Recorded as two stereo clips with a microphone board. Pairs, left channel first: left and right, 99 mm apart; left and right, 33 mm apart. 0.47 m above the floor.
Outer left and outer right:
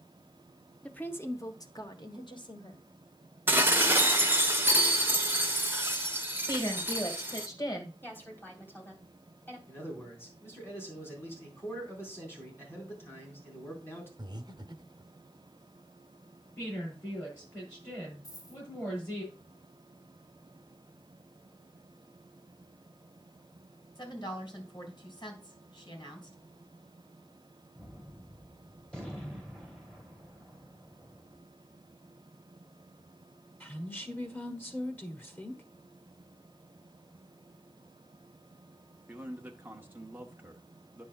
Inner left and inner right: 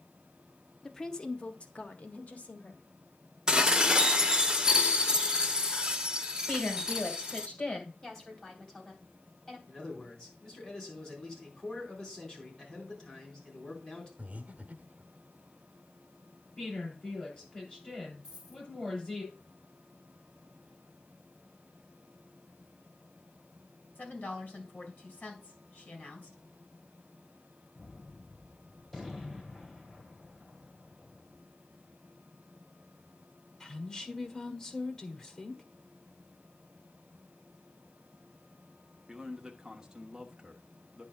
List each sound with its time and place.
0.8 s a woman speaking: 10° left (ahead or behind), 0.8 m; by 2.9 s 60° left (ahead or behind), 1.7 m
3.5 s dishes clattering: 20° right (ahead or behind), 1.0 m
6.5 s a woman speaking: 40° left (ahead or behind), 2.5 m
8.0 s a woman speaking: 20° left (ahead or behind), 3 m
9.7 s a man speaking: 25° left (ahead or behind), 4 m
14.2 s breathing: 45° right (ahead or behind), 0.9 m
16.6 s a woman speaking: 25° left (ahead or behind), 7.5 m
18.2 s a dropped coin: 35° left (ahead or behind), 8 m
23.9 s a woman speaking: 50° left (ahead or behind), 3.5 m
27.8 s a gunshot: 5° left (ahead or behind), 2.5 m
33.6 s a woman speaking: 20° left (ahead or behind), 1.3 m
39.1 s a man speaking: 20° right (ahead or behind), 1.0 m